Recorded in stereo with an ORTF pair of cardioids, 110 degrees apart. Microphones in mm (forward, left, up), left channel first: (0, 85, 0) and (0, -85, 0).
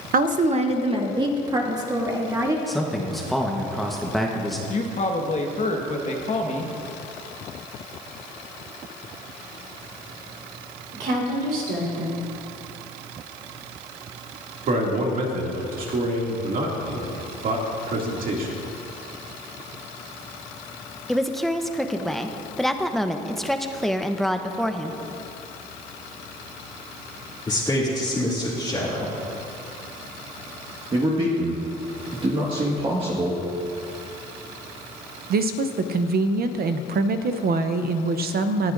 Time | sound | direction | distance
0.1 | a woman speaking | 60° right | 0.7 m
2.7 | a man speaking | straight ahead | 1.1 m
4.7 | a woman speaking | 45° left | 1.6 m
10.9 | a woman speaking | 70° right | 4 m
14.7 | a man speaking | 55° right | 2.5 m
21.1 | a woman speaking | straight ahead | 0.8 m
27.5 | a man speaking | 25° left | 2.5 m
30.9 | a man speaking | 30° right | 1.7 m
35.3 | a woman speaking | 70° right | 0.7 m